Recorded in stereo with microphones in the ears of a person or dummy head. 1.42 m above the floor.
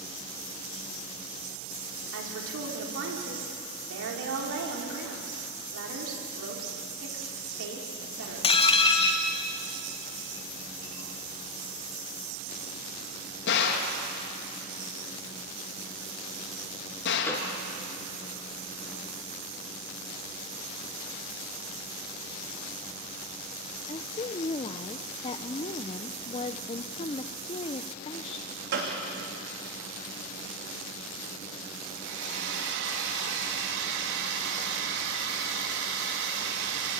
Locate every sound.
2.1 s a woman speaking: 70° right (ahead or behind), 4 m
8.4 s dishes clattering: 25° left (ahead or behind), 1.1 m
13.5 s a gunshot: 70° left (ahead or behind), 2.5 m
17.3 s a gunshot: 15° left (ahead or behind), 3 m
23.9 s a woman speaking: 35° left (ahead or behind), 0.6 m
28.7 s a gunshot: 65° right (ahead or behind), 3.5 m
32.0 s a hair dryer: 60° right (ahead or behind), 2.0 m